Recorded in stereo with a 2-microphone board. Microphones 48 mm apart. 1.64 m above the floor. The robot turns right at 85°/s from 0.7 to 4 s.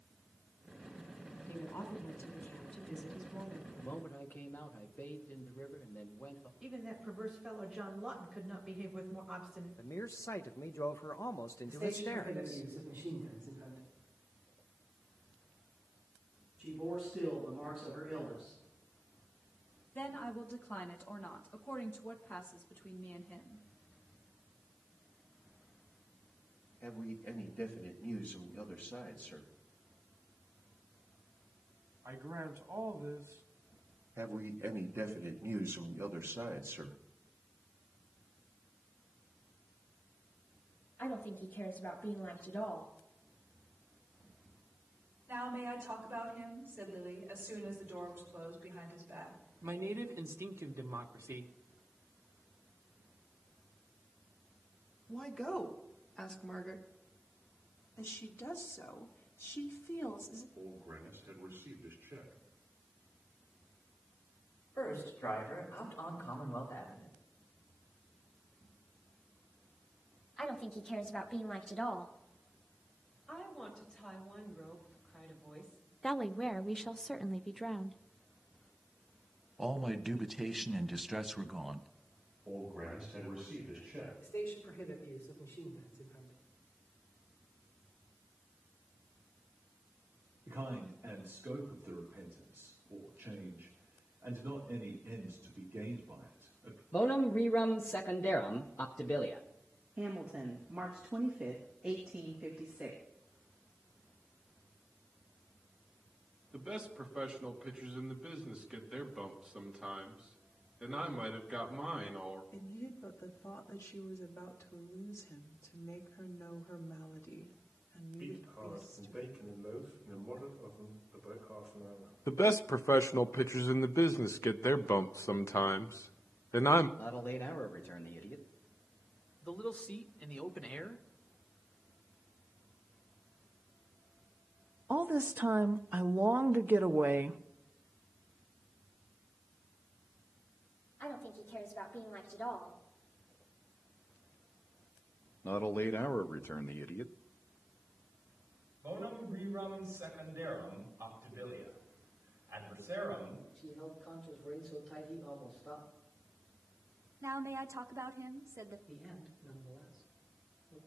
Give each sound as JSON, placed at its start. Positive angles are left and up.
{"t": 1.5, "sound": "a woman speaking", "azimuth_deg": 40, "distance_m": 3.5}
{"t": 3.8, "sound": "a man speaking", "side_deg": 65, "distance_m": 1.5}
{"t": 6.6, "sound": "a woman speaking", "side_deg": -10, "distance_m": 5.5}
{"t": 9.8, "sound": "a man speaking", "side_deg": 80, "distance_m": 0.5}
{"t": 11.7, "sound": "a man speaking", "side_deg": -45, "distance_m": 5.5}
{"t": 16.6, "sound": "a man speaking", "side_deg": -10, "distance_m": 9.5}
{"t": 19.9, "sound": "a woman speaking", "side_deg": 40, "distance_m": 1.6}
{"t": 26.8, "sound": "a man speaking", "side_deg": 35, "distance_m": 2.0}
{"t": 32.0, "sound": "a man speaking", "side_deg": -70, "distance_m": 1.2}
{"t": 34.2, "sound": "a man speaking", "side_deg": -60, "distance_m": 1.1}
{"t": 41.0, "sound": "a woman speaking", "side_deg": 55, "distance_m": 2.5}
{"t": 45.3, "sound": "a woman speaking", "side_deg": -45, "distance_m": 5.5}
{"t": 49.6, "sound": "a man speaking", "side_deg": -65, "distance_m": 1.2}
{"t": 55.1, "sound": "a woman speaking", "side_deg": 15, "distance_m": 1.6}
{"t": 58.0, "sound": "a woman speaking", "side_deg": 65, "distance_m": 1.3}
{"t": 60.5, "sound": "a man speaking", "side_deg": -55, "distance_m": 4.0}
{"t": 64.8, "sound": "a man speaking", "side_deg": 75, "distance_m": 4.5}
{"t": 70.4, "sound": "a woman speaking", "side_deg": 20, "distance_m": 1.3}
{"t": 73.3, "sound": "a woman speaking", "side_deg": 20, "distance_m": 4.5}
{"t": 76.0, "sound": "a woman speaking", "side_deg": 15, "distance_m": 0.5}
{"t": 79.6, "sound": "a man speaking", "side_deg": -10, "distance_m": 0.9}
{"t": 82.5, "sound": "a man speaking", "side_deg": -15, "distance_m": 6.0}
{"t": 84.2, "sound": "a man speaking", "side_deg": 85, "distance_m": 5.0}
{"t": 90.5, "sound": "a man speaking", "side_deg": -65, "distance_m": 2.0}
{"t": 96.9, "sound": "a man speaking", "side_deg": 55, "distance_m": 0.8}
{"t": 100.0, "sound": "a woman speaking", "side_deg": -30, "distance_m": 2.0}
{"t": 106.5, "sound": "a man speaking", "side_deg": -20, "distance_m": 2.5}
{"t": 112.5, "sound": "a woman speaking", "side_deg": 80, "distance_m": 1.7}
{"t": 118.2, "sound": "a man speaking", "side_deg": -15, "distance_m": 6.0}
{"t": 122.3, "sound": "a man speaking", "side_deg": 80, "distance_m": 0.6}
{"t": 127.0, "sound": "a man speaking", "side_deg": 50, "distance_m": 1.3}
{"t": 129.4, "sound": "a man speaking", "side_deg": 25, "distance_m": 0.8}
{"t": 134.9, "sound": "a woman speaking", "side_deg": -45, "distance_m": 0.5}
{"t": 141.0, "sound": "a woman speaking", "side_deg": 55, "distance_m": 3.5}
{"t": 145.4, "sound": "a man speaking", "side_deg": 50, "distance_m": 0.5}
{"t": 148.8, "sound": "a man speaking", "side_deg": -55, "distance_m": 8.5}
{"t": 153.6, "sound": "a man speaking", "side_deg": 15, "distance_m": 3.5}
{"t": 157.2, "sound": "a woman speaking", "side_deg": -85, "distance_m": 0.9}
{"t": 158.9, "sound": "a man speaking", "side_deg": 0, "distance_m": 4.5}